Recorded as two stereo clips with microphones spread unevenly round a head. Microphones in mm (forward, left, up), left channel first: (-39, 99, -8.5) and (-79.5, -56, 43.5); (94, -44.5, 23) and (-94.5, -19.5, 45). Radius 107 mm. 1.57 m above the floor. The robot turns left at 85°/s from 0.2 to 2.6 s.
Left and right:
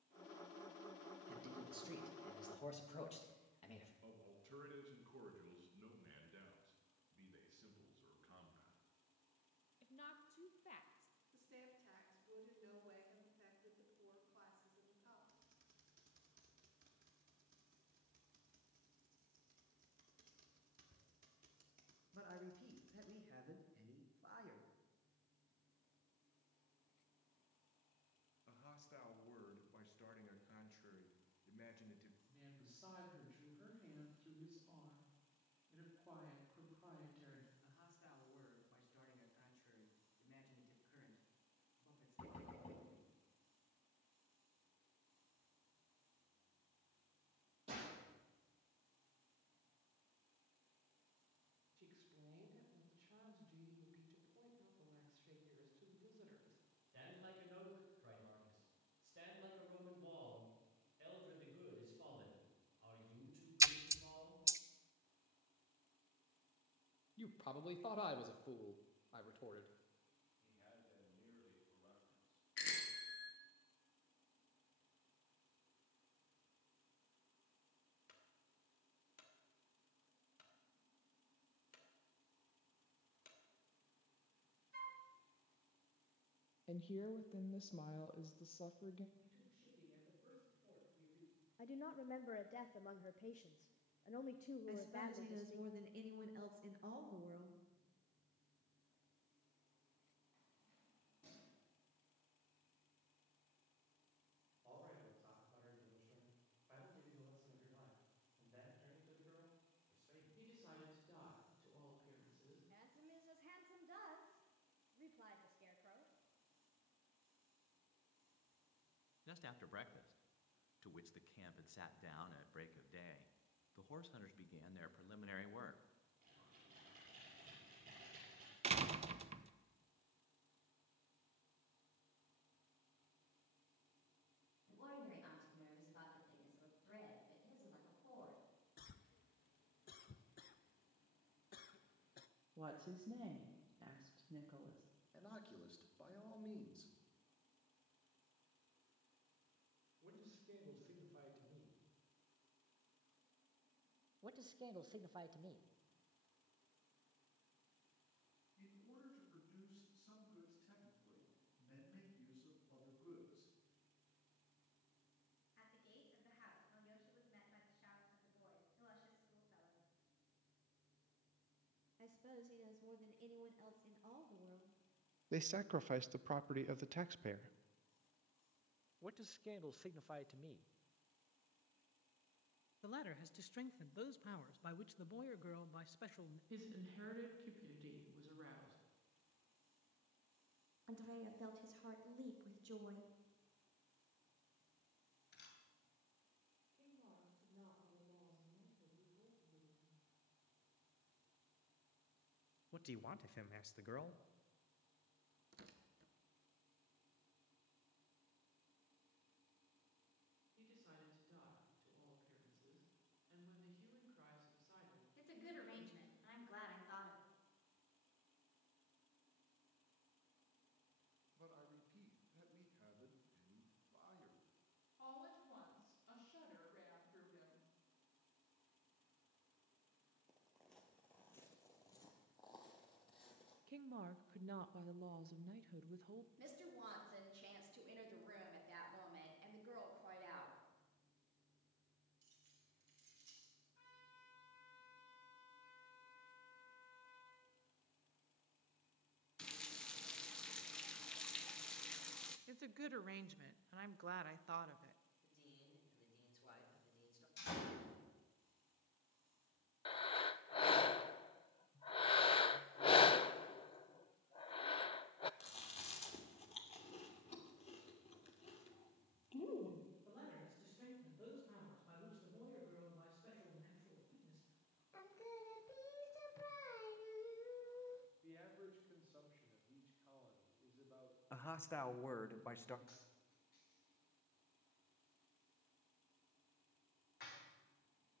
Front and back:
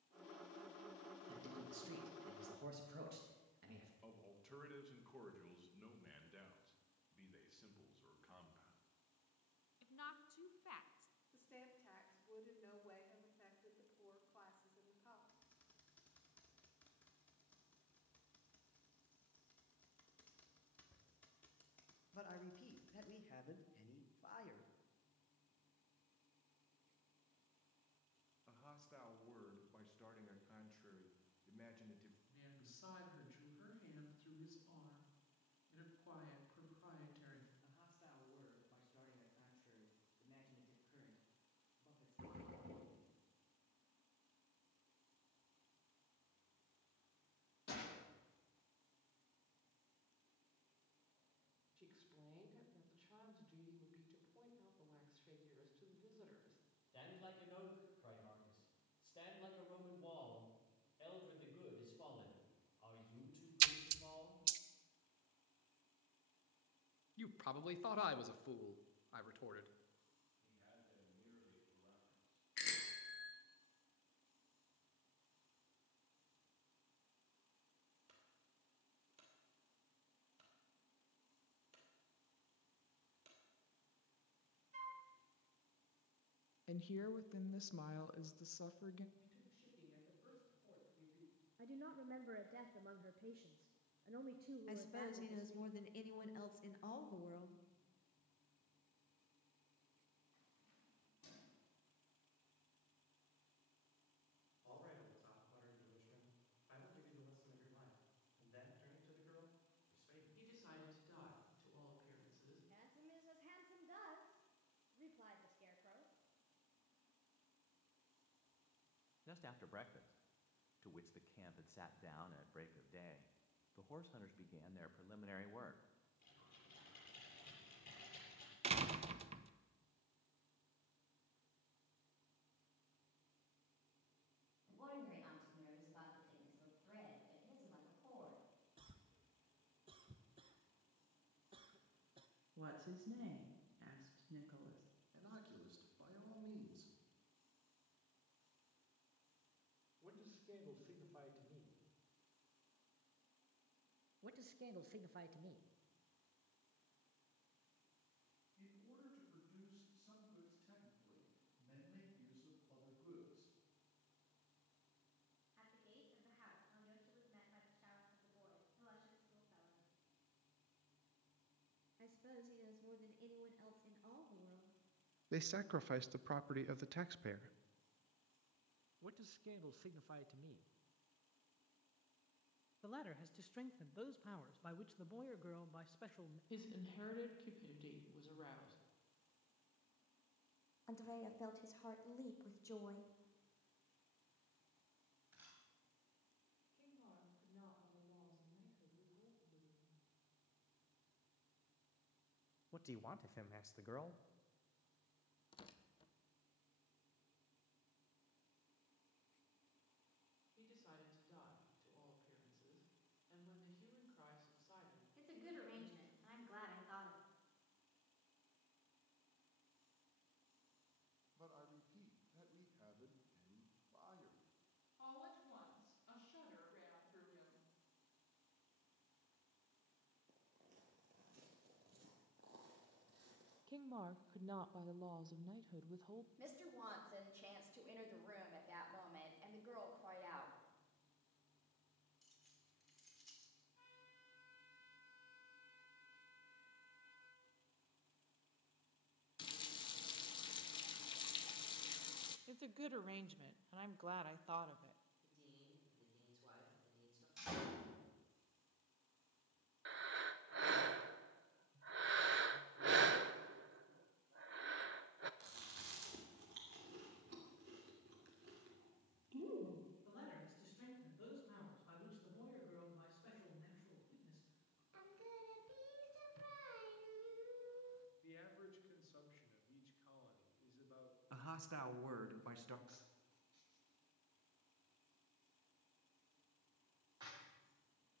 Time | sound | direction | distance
1.3 | a man speaking | 125° right | 2.5 m
4.0 | a man speaking | 100° right | 2 m
9.8 | a woman speaking | 10° left | 1.0 m
11.3 | a woman speaking | 90° right | 3.5 m
15.3 | typing on a keyboard | 95° right | 1.9 m
22.1 | a man speaking | 55° right | 1.8 m
28.5 | a man speaking | 80° left | 2.0 m
32.3 | a woman speaking | 20° right | 4 m
37.6 | a man speaking | 60° left | 4 m
42.2 | knocking | 120° left | 9 m
47.7 | a gunshot | 45° right | 9 m
51.8 | a woman speaking | 105° right | 4.5 m
56.9 | a man speaking | 75° right | 6.5 m
63.6 | a splash | straight behind | 0.6 m
67.2 | a man speaking | 10° left | 0.8 m
70.4 | a man speaking | 120° left | 7.5 m
72.6 | a bicycle bell | 35° left | 2 m
78.1 | a clunk | 115° left | 2.5 m
84.7 | a flute | 135° right | 2 m
86.7 | a woman speaking | straight ahead | 0.7 m
89.2 | a woman speaking | 40° right | 9.5 m
91.6 | a woman speaking | 125° left | 0.7 m
94.7 | a woman speaking | 55° right | 1.5 m
100.3 | keys jangling | 10° right | 8 m
104.6 | a man speaking | 25° right | 9 m
110.3 | a woman speaking | 5° right | 5.5 m
112.7 | a woman speaking | 135° right | 1.4 m
119.3 | a man speaking | 75° left | 0.8 m
126.2 | typing on a keyboard | 50° right | 8.5 m
128.6 | a door slam | 135° right | 0.7 m
134.7 | a woman speaking | 75° left | 8 m
138.8 | a cough | 105° left | 0.6 m
142.6 | a woman speaking | 165° right | 1.7 m
145.1 | a man speaking | 160° left | 3 m
150.0 | a man speaking | 110° right | 4.5 m
154.2 | a man speaking | 155° right | 1.1 m
158.6 | a man speaking | 70° left | 9.5 m
165.6 | a woman speaking | 95° left | 3.5 m
172.0 | a woman speaking | 145° right | 1.3 m
175.3 | a man speaking | 150° right | 0.5 m
179.0 | a man speaking | 170° left | 0.6 m
182.8 | a man speaking | 85° left | 0.5 m
186.5 | a woman speaking | 75° right | 2.5 m
190.9 | a woman speaking | 85° right | 2.5 m
195.3 | a camera shutter | 95° left | 2.5 m
196.7 | a woman speaking | 50° right | 5 m
202.7 | a man speaking | 65° left | 0.6 m
205.5 | tearing paper | 75° right | 0.9 m
210.6 | a woman speaking | 80° right | 6 m
215.2 | a woman speaking | 85° left | 4 m
221.4 | a man speaking | 115° right | 2.5 m
225.0 | a woman speaking | 35° left | 5 m
230.3 | footsteps | 165° right | 2.0 m
233.7 | a woman speaking | 120° right | 0.7 m
236.4 | a woman speaking | 110° right | 3.5 m
242.2 | keys jangling | 100° right | 3.5 m
243.8 | a trumpet | 50° left | 9.5 m
249.4 | a running tap | 55° right | 0.6 m
252.5 | a woman speaking | 125° right | 0.6 m
255.2 | a man speaking | 105° left | 4.5 m
257.4 | a door slam | 85° left | 9 m
259.9 | breathing | 140° left | 0.5 m
265.4 | chewing | 130° left | 2.5 m
270.1 | a man speaking | 15° right | 7.5 m
274.9 | singing | 145° left | 1.4 m
278.2 | a man speaking | 25° right | 2.5 m
281.3 | a man speaking | 155° left | 1.3 m
282.9 | a dropped coin | 100° left | 7.5 m